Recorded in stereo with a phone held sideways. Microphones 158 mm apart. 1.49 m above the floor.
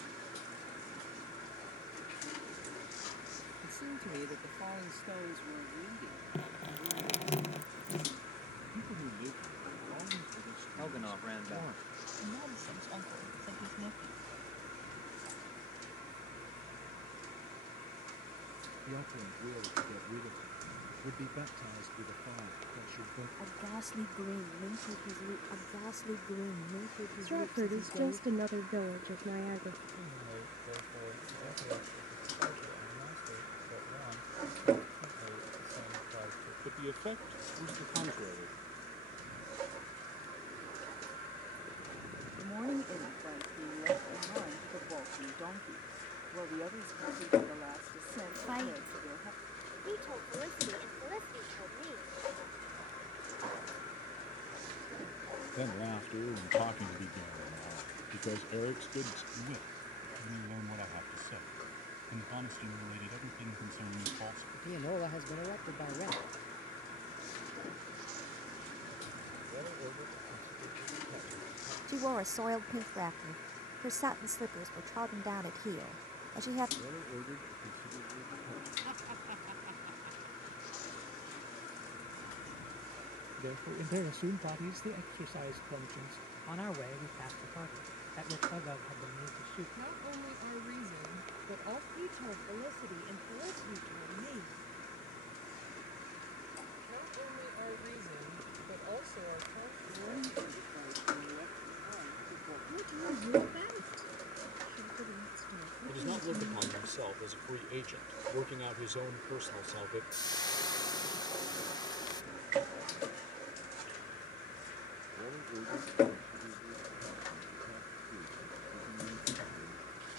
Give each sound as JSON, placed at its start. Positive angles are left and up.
{"t": 3.6, "sound": "a man speaking", "side_deg": -75}
{"t": 6.3, "sound": "dripping", "side_deg": 40}
{"t": 8.7, "sound": "a man speaking", "side_deg": -85}
{"t": 10.8, "sound": "a man speaking", "side_deg": 10}
{"t": 12.2, "sound": "a woman speaking", "side_deg": -40}
{"t": 18.9, "sound": "a man speaking", "side_deg": -75}
{"t": 23.4, "sound": "a woman speaking", "side_deg": 0}
{"t": 25.5, "sound": "a woman speaking", "side_deg": 20}
{"t": 27.2, "sound": "a woman speaking", "side_deg": -70}
{"t": 30.0, "sound": "a man speaking", "side_deg": -50}
{"t": 36.6, "sound": "a man speaking", "side_deg": -45}
{"t": 42.4, "sound": "a woman speaking", "side_deg": -15}
{"t": 48.3, "sound": "a woman speaking", "side_deg": -5}
{"t": 49.9, "sound": "a woman speaking", "side_deg": -10}
{"t": 55.6, "sound": "a man speaking", "side_deg": 45}
{"t": 59.3, "sound": "a man speaking", "side_deg": -60}
{"t": 64.5, "sound": "a man speaking", "side_deg": 60}
{"t": 69.5, "sound": "a man speaking", "side_deg": -55}
{"t": 71.9, "sound": "a woman speaking", "side_deg": -20}
{"t": 76.8, "sound": "a man speaking", "side_deg": -15}
{"t": 78.8, "sound": "laughter", "side_deg": -55}
{"t": 83.4, "sound": "a man speaking", "side_deg": -75}
{"t": 86.5, "sound": "a man speaking", "side_deg": 10}
{"t": 89.8, "sound": "a woman speaking", "side_deg": -90}
{"t": 92.0, "sound": "a woman speaking", "side_deg": -50}
{"t": 96.9, "sound": "a woman speaking", "side_deg": -85}
{"t": 99.9, "sound": "a woman speaking", "side_deg": -85}
{"t": 102.7, "sound": "a woman speaking", "side_deg": -65}
{"t": 105.9, "sound": "a man speaking", "side_deg": -55}
{"t": 110.1, "sound": "frying", "side_deg": 25}
{"t": 115.2, "sound": "a man speaking", "side_deg": -45}